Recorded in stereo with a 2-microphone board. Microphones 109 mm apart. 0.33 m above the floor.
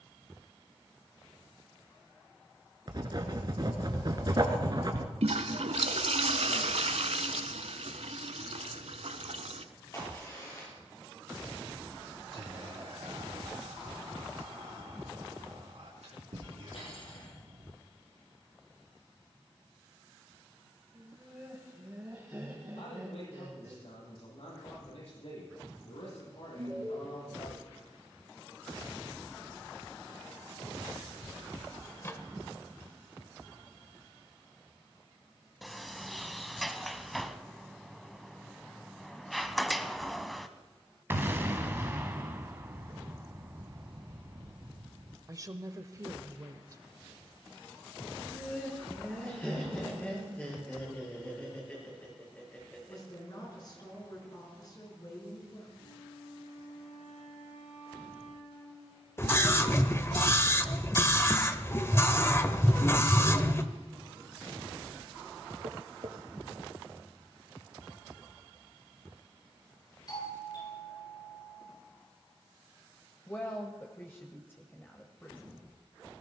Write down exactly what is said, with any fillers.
I shall never feel the weight. Was there not a stalwart officer waiting for him? Well, but we should be taken out of prison.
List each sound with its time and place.
2.9 s writing: 45° right (ahead or behind), 1.6 m
5.2 s a toilet flushing: 85° right, 0.7 m
9.9 s a crack: 30° left (ahead or behind), 6 m
12.3 s whispering: 70° right (ahead or behind), 4 m
16.7 s cutlery clinking: 65° left (ahead or behind), 5.5 m
20.9 s laughter: 20° right (ahead or behind), 9 m
22.8 s a man speaking: 85° left, 10 m
26.6 s an alarm: 5° right (ahead or behind), 1.6 m
31.9 s a microwave: 25° left (ahead or behind), 0.9 m
35.6 s a sliding door: centre (ahead or behind), 0.8 m
41.1 s an explosion: 20° right (ahead or behind), 1.6 m
45.3 s a woman speaking: 35° right (ahead or behind), 1.0 m
48.1 s laughter: 15° left (ahead or behind), 7 m
52.9 s a woman speaking: 40° left (ahead or behind), 5 m
55.8 s a flute: 80° left, 4.5 m
59.2 s a scream: 25° left (ahead or behind), 0.9 m
65.6 s tapping: 70° right (ahead or behind), 1.3 m
70.1 s a doorbell: 40° left (ahead or behind), 8 m
73.3 s a woman speaking: 20° left (ahead or behind), 1.5 m